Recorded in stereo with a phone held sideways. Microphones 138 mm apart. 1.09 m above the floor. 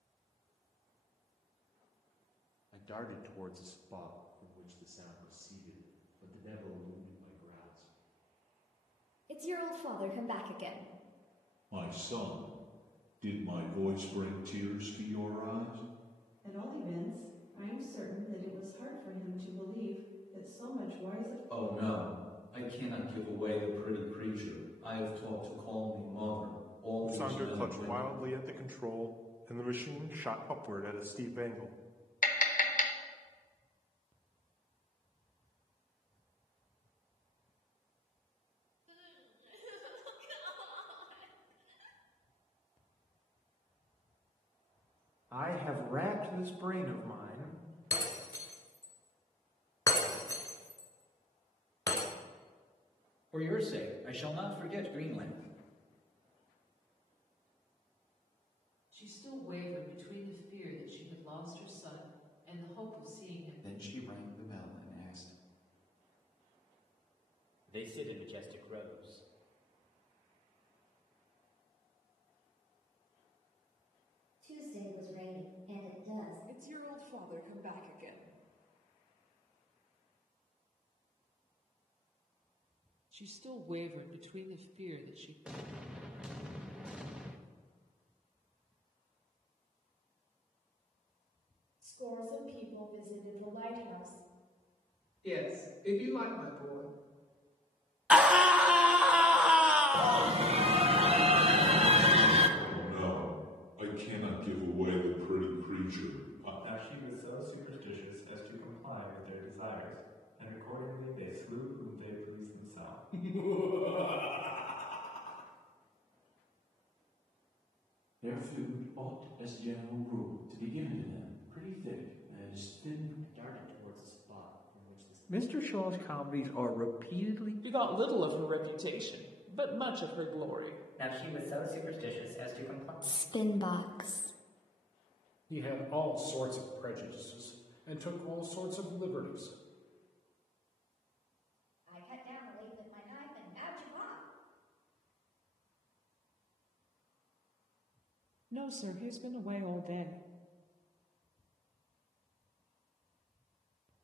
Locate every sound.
2.7 s a man speaking: 40° left (ahead or behind), 0.8 m; by 7.9 s 70° right (ahead or behind), 3 m
9.3 s a woman speaking: 55° right (ahead or behind), 1.0 m
11.7 s a man speaking: 70° right (ahead or behind), 1.1 m
16.4 s a woman speaking: 15° right (ahead or behind), 4 m
21.5 s a man speaking: 10° left (ahead or behind), 4 m
27.0 s a man speaking: 15° right (ahead or behind), 0.6 m
32.2 s tapping: 75° left (ahead or behind), 0.7 m
38.9 s crying: 55° right (ahead or behind), 1.1 m
45.3 s a man speaking: 15° right (ahead or behind), 1.2 m
47.9 s breaking glass: 25° left (ahead or behind), 1.5 m
53.3 s a man speaking: centre (ahead or behind), 1.4 m
58.9 s a woman speaking: 15° right (ahead or behind), 4 m
63.6 s a man speaking: 30° left (ahead or behind), 1.8 m
67.7 s a man speaking: 35° right (ahead or behind), 1.0 m
74.4 s a woman speaking: 50° right (ahead or behind), 2.0 m
76.5 s a woman speaking: 70° right (ahead or behind), 1.1 m
83.1 s a woman speaking: 50° right (ahead or behind), 0.6 m
85.5 s an explosion: 5° right (ahead or behind), 0.7 m
91.8 s a woman speaking: 85° right, 2.5 m
95.2 s a woman speaking: 5° left (ahead or behind), 3 m
98.1 s a scream: 10° right (ahead or behind), 0.6 m
99.9 s a scream: 45° right (ahead or behind), 0.7 m
102.6 s a man speaking: 65° right (ahead or behind), 2.5 m
106.6 s a man speaking: 60° right (ahead or behind), 2.5 m
113.1 s laughter: 50° left (ahead or behind), 0.6 m
118.2 s a man speaking: 60° right (ahead or behind), 2.0 m
123.2 s a man speaking: 60° right (ahead or behind), 1.3 m
125.3 s a man speaking: 15° left (ahead or behind), 0.5 m
127.6 s a woman speaking: 35° right (ahead or behind), 0.7 m
131.0 s a man speaking: 15° left (ahead or behind), 2.5 m
133.0 s a woman speaking: 35° left (ahead or behind), 0.5 m
135.5 s a man speaking: 25° left (ahead or behind), 1.1 m
141.9 s a woman speaking: 70° right (ahead or behind), 3 m
148.5 s a woman speaking: 60° right (ahead or behind), 0.5 m